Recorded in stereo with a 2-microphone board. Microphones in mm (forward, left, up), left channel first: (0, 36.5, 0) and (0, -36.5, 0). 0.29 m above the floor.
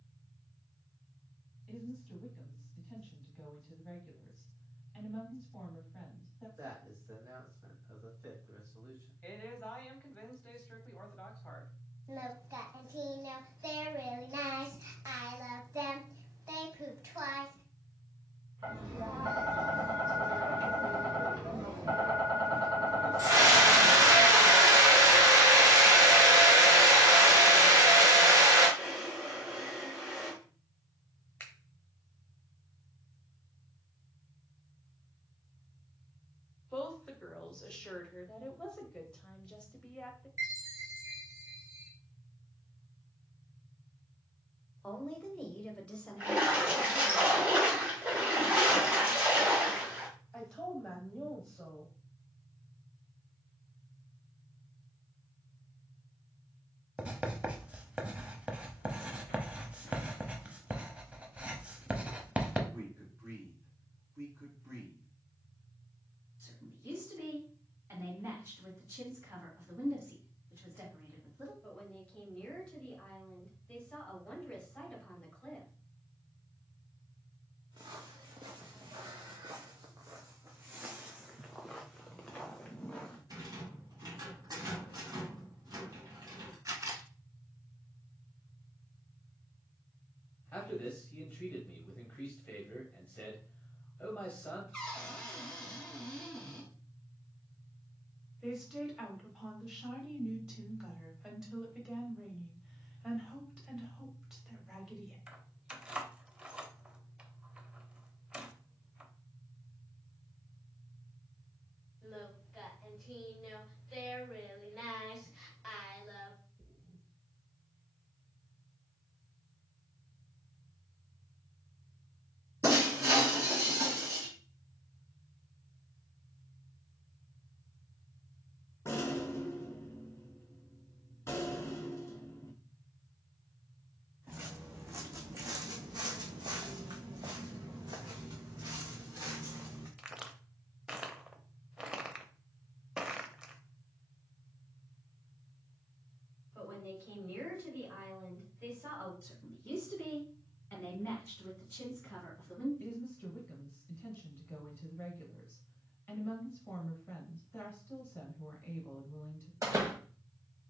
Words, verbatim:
It is Mister Wickham's intention to go into the regulars, and among his former friends. That is the announcement of the fifth resolution. It is. I am convinced a strictly orthodox heart. Mocha and Tino, they're really nice. I love them. They poop twice. Both the girls assured her that it was a good time just to be at the... Only the need of a dissemination. I told Magnon so. We could breathe. We could breathe. Certainly used to be. And they matched with the chintz cover of the window seat, which was decorated with little... But when they came nearer to the island, they saw a wondrous sight upon the cliff. After this, he entreated me with increased favor and said, "Oh, my son..." They stayed out upon the shiny new tin gutter until it began raining, and hoped and hoped that Raggedy Ann... Mocha and Tino, they're really nice. I love... But when they came nearer to the island, they saw a... Certainly used to be. And they matched with the chintz cover of the window. It is Mister Wickham's intention to go into the regulars, and among his former friends there are still some who are able and willing to...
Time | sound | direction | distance
1.7 | a woman speaking | centre (ahead or behind) | 1.7 m
6.6 | a man speaking | 40° right (ahead or behind) | 1.9 m
9.2 | a man speaking | 20° left (ahead or behind) | 1.2 m
12.1 | singing | 45° right (ahead or behind) | 0.8 m
18.6 | tapping | 70° right (ahead or behind) | 1.9 m
23.2 | a scream | 55° right (ahead or behind) | 2 m
28.8 | a drawer | 10° right (ahead or behind) | 2 m
31.4 | a finger snap | 30° left (ahead or behind) | 0.8 m
36.7 | a woman speaking | 10° left (ahead or behind) | 1.0 m
40.4 | a chime | 40° right (ahead or behind) | 1.5 m
44.8 | a woman speaking | 15° left (ahead or behind) | 0.9 m
46.2 | a splash | 20° right (ahead or behind) | 1.6 m
50.3 | a woman speaking | 5° left (ahead or behind) | 1.8 m
57.0 | writing | 15° right (ahead or behind) | 0.7 m
62.7 | a man speaking | 40° right (ahead or behind) | 3 m
66.4 | a woman speaking | 35° right (ahead or behind) | 2.5 m
71.6 | a woman speaking | 15° left (ahead or behind) | 1.6 m
77.8 | footsteps | 75° right (ahead or behind) | 1.8 m
83.3 | a rattle | 60° right (ahead or behind) | 1.6 m
86.7 | a camera shutter | 45° right (ahead or behind) | 0.6 m
90.5 | a man speaking | 20° left (ahead or behind) | 1.1 m
94.7 | a cupboard door | 10° left (ahead or behind) | 2 m
98.4 | a woman speaking | 5° right (ahead or behind) | 1.4 m
105.3 | keys jangling | 15° right (ahead or behind) | 0.6 m
112.0 | singing | centre (ahead or behind) | 1.8 m
116.6 | a splash | 60° right (ahead or behind) | 0.8 m
122.6 | breaking glass | 40° right (ahead or behind) | 2 m
128.8 | a rattle | 35° left (ahead or behind) | 0.6 m
134.3 | footsteps | 25° right (ahead or behind) | 1.3 m
140.0 | a crack | 10° right (ahead or behind) | 0.6 m
146.6 | a woman speaking | 30° right (ahead or behind) | 3 m
149.2 | a woman speaking | 20° left (ahead or behind) | 1.4 m
152.8 | a woman speaking | 30° left (ahead or behind) | 1.1 m
159.6 | a door slam | 50° right (ahead or behind) | 1.2 m